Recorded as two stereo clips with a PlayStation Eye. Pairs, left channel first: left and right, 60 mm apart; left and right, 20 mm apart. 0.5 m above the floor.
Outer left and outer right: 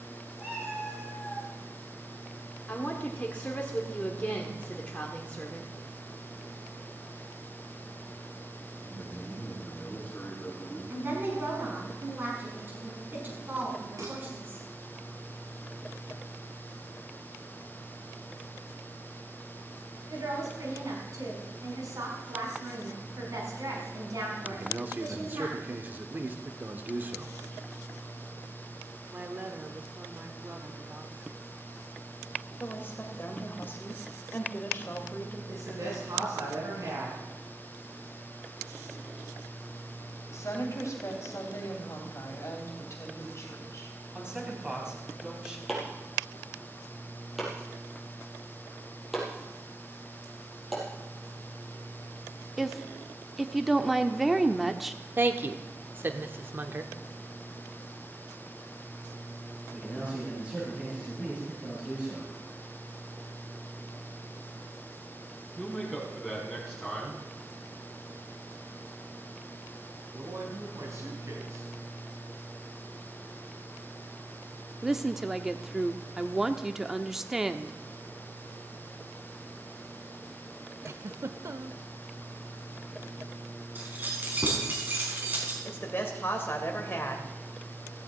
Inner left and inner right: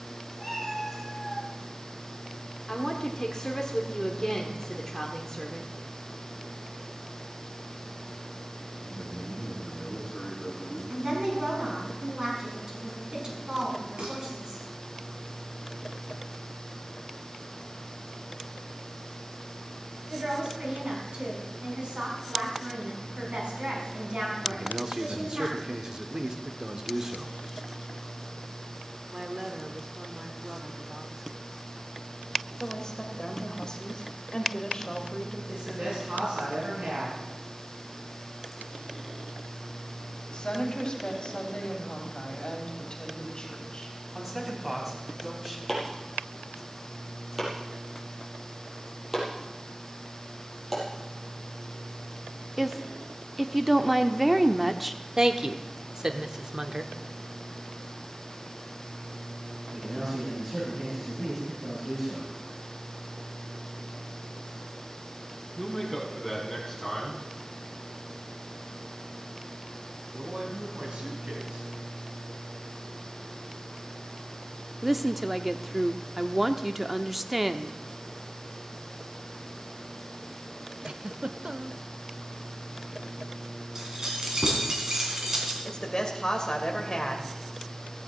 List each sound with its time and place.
0.4 s a cat meowing: 15° right (ahead or behind), 5.5 m
2.7 s a woman speaking: 25° left (ahead or behind), 1.5 m
8.8 s a man speaking: 20° left (ahead or behind), 7 m
10.9 s a woman speaking: 35° right (ahead or behind), 5 m
14.0 s dishes clattering: 75° right (ahead or behind), 6.5 m
20.1 s a woman speaking: 80° right, 5 m
24.5 s a man speaking: 30° right (ahead or behind), 1.2 m
29.1 s a woman speaking: 30° right (ahead or behind), 1.6 m
32.6 s a woman speaking: 35° left (ahead or behind), 2 m
35.5 s a man speaking: 80° right, 6.5 m
40.3 s a woman speaking: 55° left (ahead or behind), 3 m
44.1 s a man speaking: 15° right (ahead or behind), 4 m
45.7 s chopping: centre (ahead or behind), 5 m
52.6 s a woman speaking: 5° right (ahead or behind), 0.8 m
55.2 s a woman speaking: 35° right (ahead or behind), 1.0 m
59.7 s a man speaking: 20° right (ahead or behind), 7 m
65.6 s a man speaking: 5° right (ahead or behind), 4.5 m
70.1 s a man speaking: 55° right (ahead or behind), 3.5 m
74.8 s a woman speaking: 10° right (ahead or behind), 0.7 m
80.8 s a giggle: 50° right (ahead or behind), 0.6 m
83.8 s keys jangling: 30° right (ahead or behind), 4 m
85.6 s a man speaking: 40° left (ahead or behind), 1.9 m